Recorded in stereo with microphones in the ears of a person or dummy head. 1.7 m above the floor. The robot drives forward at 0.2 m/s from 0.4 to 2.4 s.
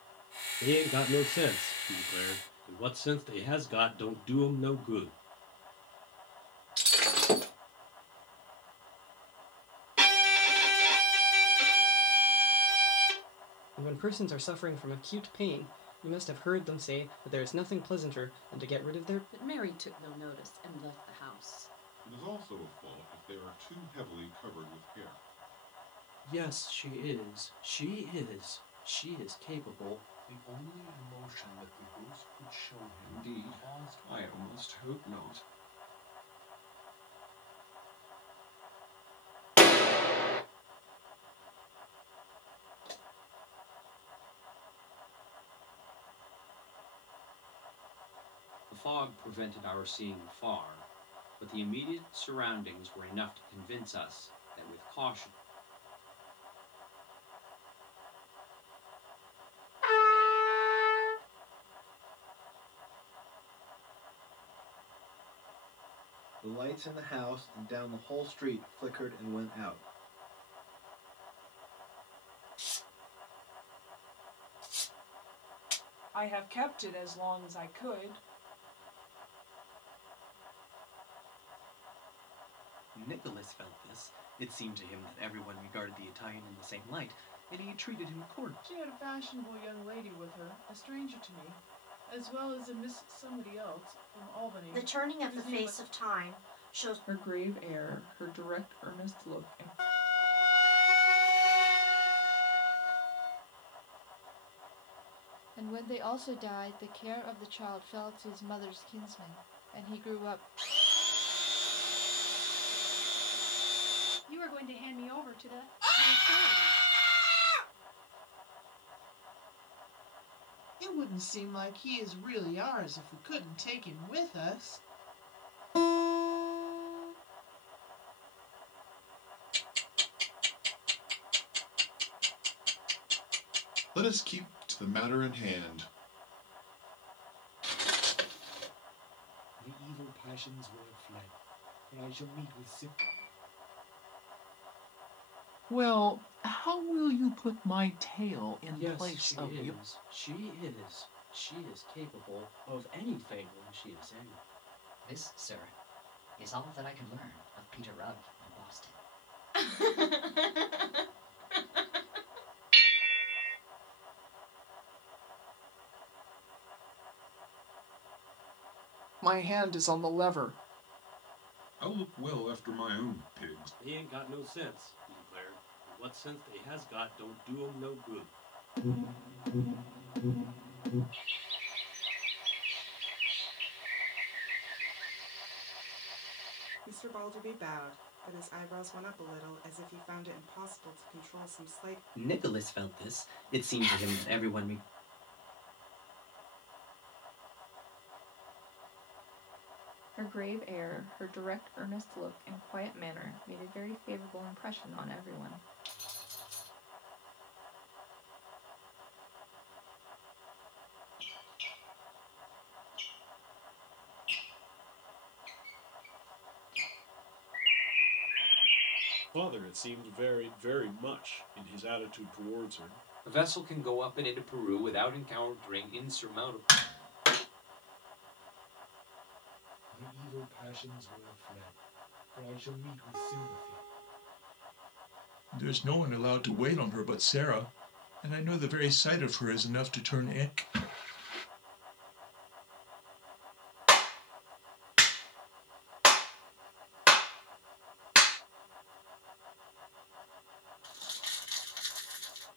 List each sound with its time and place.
0.6 s a man speaking: 40° left (ahead or behind), 0.5 m; by 5.1 s 30° left (ahead or behind), 0.7 m
6.8 s breaking glass: 5° right (ahead or behind), 1.0 m
10.0 s a violin: 15° right (ahead or behind), 1.0 m
13.8 s a man speaking: 60° left (ahead or behind), 0.6 m
19.3 s a woman speaking: 60° left (ahead or behind), 0.8 m
22.1 s a man speaking: 10° right (ahead or behind), 2 m
26.2 s a woman speaking: 45° left (ahead or behind), 1.0 m
30.3 s a man speaking: 15° left (ahead or behind), 3 m
33.0 s a man speaking: 55° left (ahead or behind), 1.7 m
39.6 s a clap: 5° left (ahead or behind), 1.5 m
42.9 s a pop: 30° left (ahead or behind), 2.5 m
48.7 s a man speaking: 35° left (ahead or behind), 1.7 m
59.8 s a trumpet: 55° left (ahead or behind), 0.8 m
66.4 s a man speaking: 10° right (ahead or behind), 1.3 m
72.6 s tearing paper: 30° left (ahead or behind), 1.1 m
76.1 s a woman speaking: 10° left (ahead or behind), 1.8 m
83.0 s a man speaking: 10° left (ahead or behind), 1.0 m
88.6 s a woman speaking: centre (ahead or behind), 2.5 m
94.7 s a woman speaking: centre (ahead or behind), 2 m
97.1 s a woman speaking: 30° left (ahead or behind), 1.1 m
99.8 s a flute: 65° left (ahead or behind), 0.7 m
105.6 s a woman speaking: 20° left (ahead or behind), 0.6 m
110.6 s a blender: 5° left (ahead or behind), 2 m
114.3 s a woman speaking: 30° left (ahead or behind), 1.0 m
115.8 s a scream: 15° left (ahead or behind), 3 m
120.8 s a woman speaking: 80° left, 1.5 m
125.8 s a guitar: 30° left (ahead or behind), 1.4 m
129.5 s ticking: 15° right (ahead or behind), 2.5 m
133.9 s a man speaking: 35° left (ahead or behind), 1.2 m
137.6 s cutlery clinking: 5° right (ahead or behind), 2.5 m
139.6 s a man speaking: 30° left (ahead or behind), 1.7 m
143.0 s a piano: 30° left (ahead or behind), 2 m
145.7 s a woman speaking: 10° left (ahead or behind), 0.6 m
148.7 s a woman speaking: centre (ahead or behind), 3 m
155.0 s a man speaking: 5° right (ahead or behind), 3 m
159.5 s laughter: 45° left (ahead or behind), 1.9 m
162.7 s a bell: 65° right (ahead or behind), 0.6 m
169.2 s a woman speaking: 25° right (ahead or behind), 0.5 m
171.8 s a man speaking: 70° left (ahead or behind), 1.4 m
173.8 s a man speaking: 10° right (ahead or behind), 0.9 m
178.8 s an alarm: 40° left (ahead or behind), 1.3 m
181.1 s a bird: 5° right (ahead or behind), 0.8 m
186.9 s a woman speaking: 30° right (ahead or behind), 0.7 m
192.2 s a man speaking: 35° left (ahead or behind), 1.5 m
193.8 s whispering: 60° left (ahead or behind), 1.3 m
200.2 s a woman speaking: 10° left (ahead or behind), 1.0 m
205.8 s keys jangling: 35° left (ahead or behind), 1.9 m
211.2 s a squeak: 35° left (ahead or behind), 1.3 m
217.5 s a bird: 5° left (ahead or behind), 2.5 m
219.3 s a man speaking: 35° right (ahead or behind), 0.7 m
223.2 s a man speaking: 15° left (ahead or behind), 3 m
226.7 s tapping: 60° left (ahead or behind), 1.5 m
229.9 s a man speaking: centre (ahead or behind), 1.7 m
233.1 s a guitar: 20° right (ahead or behind), 1.2 m
235.5 s a man speaking: 50° left (ahead or behind), 0.8 m
240.6 s a splash: 5° right (ahead or behind), 3 m
243.9 s a clap: 10° right (ahead or behind), 1.2 m
250.8 s crumpling: 20° left (ahead or behind), 1.3 m